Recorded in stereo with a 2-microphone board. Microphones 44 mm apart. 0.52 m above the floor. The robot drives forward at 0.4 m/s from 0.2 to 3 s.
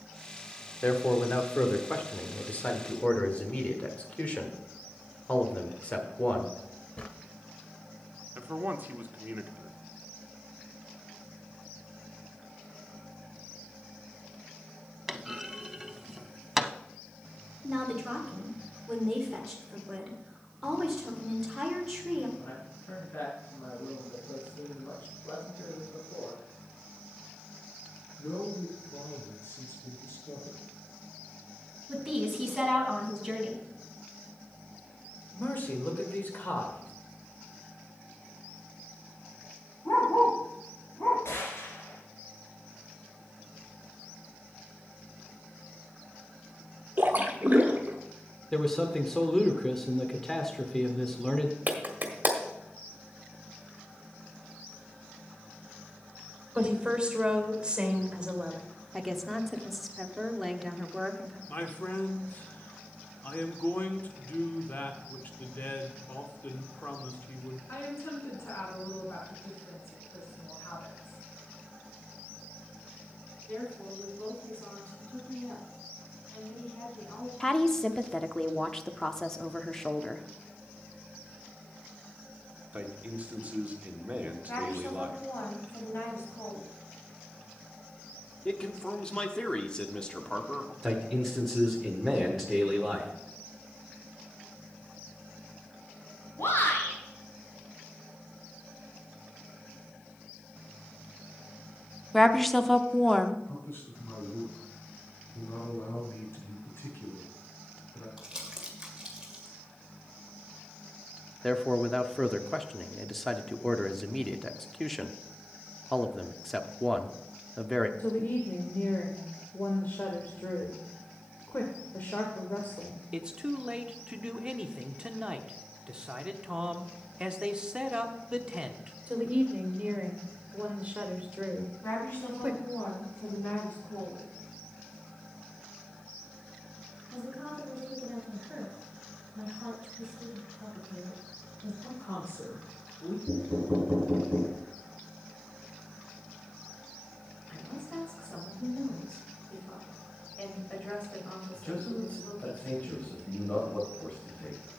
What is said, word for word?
Therefore, without further questioning, they decided to order his immediate execution. All of them except one. And for once, he was communicative. Now the Draken, when they fetched the wood, always took an entire tree. I turned back to my room, the place seemed much pleasanter than before. No reply had since been discovered. With these, he set out on his journey. Mercy, look at these cows. There was something so ludicrous in the catastrophe of this learned... When he first wrote, same as a letter. I guess not, said Missus Pepper, laying down her work. My friends, I am going to do that which the dead often promised he would. I am tempted to add a little about participants' personal habits. Therefore, with both his arms, he took me up. Patty sympathetically watched the process over her shoulder. Like instances in man's daily life. The night is cold. It confirms my theory, said Mister Parker. Like instances in man's daily life. Why? Wrap yourself up warm. Purpose of my work will not allow me to be particular. Therefore, without further questioning, they decided to order his immediate execution. All of them except one, a very... So the evening nearing, one shudders drew. Quick, a sharper rustling. It's too late to do anything tonight, decided Tom, as they set up the tent. Till the evening nearing, one shudders drew. Wrap yourself quick warm, till the night is cold. As the coffin was taken out from her, my heart twisted and palpitated. With one concert, we... I must ask someone who knows, he thought, and addressed an officer. Jesuits at Saint Joseph knew not what course to take.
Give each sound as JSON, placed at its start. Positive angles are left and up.
{"t": 0.8, "sound": "a man speaking", "side_deg": 45, "distance_m": 1.2}
{"t": 7.0, "sound": "a drawer", "side_deg": 25, "distance_m": 0.7}
{"t": 8.3, "sound": "a man speaking", "side_deg": -45, "distance_m": 0.9}
{"t": 15.1, "sound": "a clunk", "side_deg": -10, "distance_m": 0.6}
{"t": 17.6, "sound": "a woman speaking", "side_deg": -5, "distance_m": 1.9}
{"t": 22.4, "sound": "a man speaking", "side_deg": 60, "distance_m": 4.5}
{"t": 28.2, "sound": "a man speaking", "side_deg": 70, "distance_m": 5.5}
{"t": 31.9, "sound": "a woman speaking", "side_deg": -5, "distance_m": 4.0}
{"t": 35.3, "sound": "a man speaking", "side_deg": 45, "distance_m": 2.5}
{"t": 39.9, "sound": "a dog barking", "side_deg": 75, "distance_m": 5.5}
{"t": 41.2, "sound": "a gunshot", "side_deg": 75, "distance_m": 4.0}
{"t": 47.0, "sound": "a splash", "side_deg": -40, "distance_m": 1.5}
{"t": 48.5, "sound": "a man speaking", "side_deg": 10, "distance_m": 1.1}
{"t": 51.7, "sound": "a clap", "side_deg": -45, "distance_m": 1.8}
{"t": 56.5, "sound": "a woman speaking", "side_deg": -20, "distance_m": 2.5}
{"t": 58.9, "sound": "a woman speaking", "side_deg": 0, "distance_m": 1.0}
{"t": 61.5, "sound": "a man speaking", "side_deg": 45, "distance_m": 1.4}
{"t": 67.7, "sound": "a woman speaking", "side_deg": 80, "distance_m": 4.5}
{"t": 73.5, "sound": "a woman speaking", "side_deg": 35, "distance_m": 4.5}
{"t": 77.4, "sound": "a woman speaking", "side_deg": 15, "distance_m": 0.7}
{"t": 82.7, "sound": "a man speaking", "side_deg": -35, "distance_m": 1.2}
{"t": 84.5, "sound": "a woman speaking", "side_deg": 65, "distance_m": 3.5}
{"t": 88.5, "sound": "a man speaking", "side_deg": 20, "distance_m": 1.1}
{"t": 90.8, "sound": "a man speaking", "side_deg": 0, "distance_m": 1.4}
{"t": 96.4, "sound": "a shout", "side_deg": 75, "distance_m": 5.0}
{"t": 102.1, "sound": "a woman speaking", "side_deg": 5, "distance_m": 0.7}
{"t": 103.5, "sound": "a man speaking", "side_deg": 60, "distance_m": 5.5}
{"t": 108.2, "sound": "crumpling", "side_deg": -20, "distance_m": 2.0}
{"t": 111.4, "sound": "a man speaking", "side_deg": 5, "distance_m": 0.7}
{"t": 118.0, "sound": "a woman speaking", "side_deg": 50, "distance_m": 1.3}
{"t": 123.1, "sound": "a man speaking", "side_deg": -20, "distance_m": 1.0}
{"t": 129.1, "sound": "a woman speaking", "side_deg": -30, "distance_m": 1.8}
{"t": 131.8, "sound": "a woman speaking", "side_deg": 50, "distance_m": 5.5}
{"t": 137.1, "sound": "a woman speaking", "side_deg": -20, "distance_m": 3.0}
{"t": 141.8, "sound": "a woman speaking", "side_deg": 75, "distance_m": 5.5}
{"t": 143.3, "sound": "knocking", "side_deg": -35, "distance_m": 3.0}
{"t": 147.5, "sound": "a woman speaking", "side_deg": 30, "distance_m": 2.5}
{"t": 151.5, "sound": "a man speaking", "side_deg": 30, "distance_m": 3.5}